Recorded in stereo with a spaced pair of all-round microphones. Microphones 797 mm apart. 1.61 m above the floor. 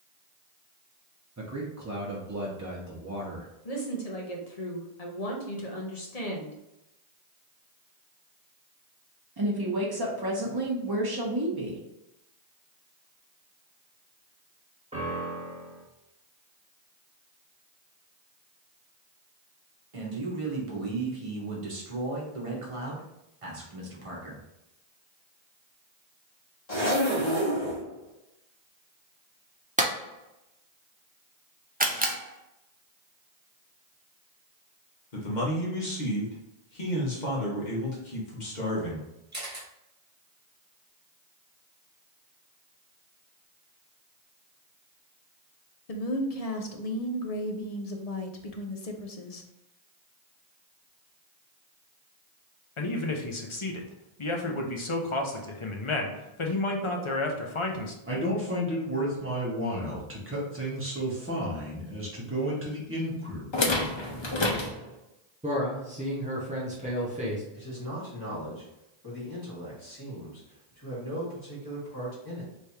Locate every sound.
1.4 s a man speaking: 25° right (ahead or behind), 0.7 m
3.6 s a woman speaking: 50° left (ahead or behind), 1.0 m
9.4 s a woman speaking: 30° right (ahead or behind), 0.7 m
14.9 s a piano: 10° right (ahead or behind), 1.1 m
19.9 s a man speaking: 40° right (ahead or behind), 1.2 m
26.7 s a zipper: 55° left (ahead or behind), 1.8 m
29.8 s a clap: 10° right (ahead or behind), 0.8 m
31.8 s a camera shutter: 10° right (ahead or behind), 0.6 m
35.1 s a man speaking: 65° left (ahead or behind), 1.3 m
39.3 s a camera shutter: 20° right (ahead or behind), 1.3 m
45.9 s a woman speaking: 50° left (ahead or behind), 0.7 m
52.8 s a man speaking: 40° left (ahead or behind), 0.7 m
58.1 s a man speaking: 15° right (ahead or behind), 1.4 m
63.5 s a rattle: 35° left (ahead or behind), 0.7 m
65.4 s a man speaking: 10° right (ahead or behind), 0.7 m
67.5 s a man speaking: 30° left (ahead or behind), 2.0 m